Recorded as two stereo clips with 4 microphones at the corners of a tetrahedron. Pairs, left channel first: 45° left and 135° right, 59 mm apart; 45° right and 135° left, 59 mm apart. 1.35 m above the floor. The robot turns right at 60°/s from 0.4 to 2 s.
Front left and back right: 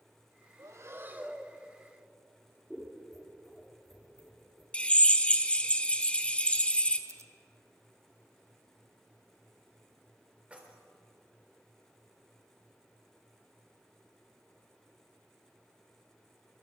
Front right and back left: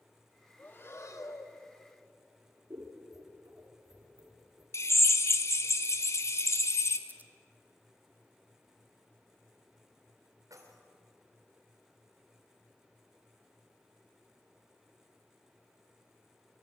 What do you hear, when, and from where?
0.6 s breathing: 110° right, 1.8 m; by 1.6 s 45° right, 1.8 m
2.7 s scissors: 140° left, 3.5 m
4.7 s a drill: 25° right, 1.5 m
7.1 s scissors: 165° right, 0.6 m
10.5 s keys jangling: 155° left, 3.5 m